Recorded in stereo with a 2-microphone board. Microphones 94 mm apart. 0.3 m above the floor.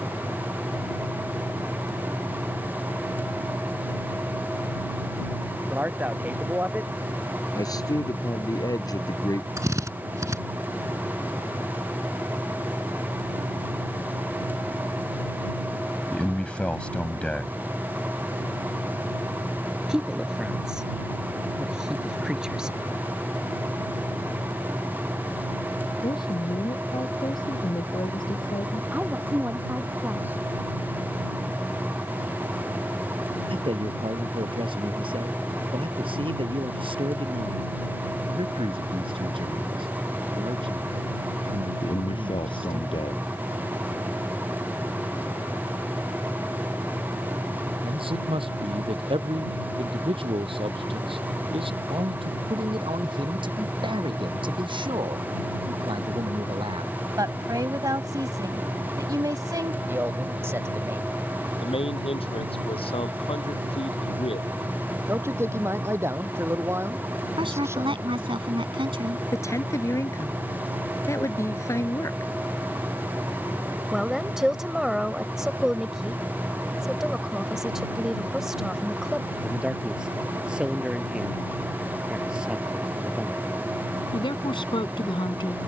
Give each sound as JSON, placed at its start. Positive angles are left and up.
{"t": 5.7, "sound": "a man speaking", "side_deg": -20}
{"t": 7.5, "sound": "a man speaking", "side_deg": 45}
{"t": 9.6, "sound": "a drill", "side_deg": -35}
{"t": 16.1, "sound": "a man speaking", "side_deg": 15}
{"t": 19.9, "sound": "a woman speaking", "side_deg": -5}
{"t": 26.0, "sound": "a woman speaking", "side_deg": 50}
{"t": 28.9, "sound": "a woman speaking", "side_deg": -20}
{"t": 33.5, "sound": "a man speaking", "side_deg": -70}
{"t": 38.3, "sound": "a man speaking", "side_deg": -70}
{"t": 41.8, "sound": "a man speaking", "side_deg": 65}
{"t": 47.8, "sound": "a man speaking", "side_deg": -75}
{"t": 52.5, "sound": "a man speaking", "side_deg": -60}
{"t": 57.2, "sound": "a woman speaking", "side_deg": -40}
{"t": 59.9, "sound": "a man speaking", "side_deg": -25}
{"t": 61.6, "sound": "a man speaking", "side_deg": 85}
{"t": 65.1, "sound": "a man speaking", "side_deg": -25}
{"t": 67.4, "sound": "a woman speaking", "side_deg": -65}
{"t": 69.3, "sound": "a woman speaking", "side_deg": 35}
{"t": 73.9, "sound": "a woman speaking", "side_deg": -5}
{"t": 79.4, "sound": "a man speaking", "side_deg": -10}
{"t": 84.1, "sound": "a woman speaking", "side_deg": 60}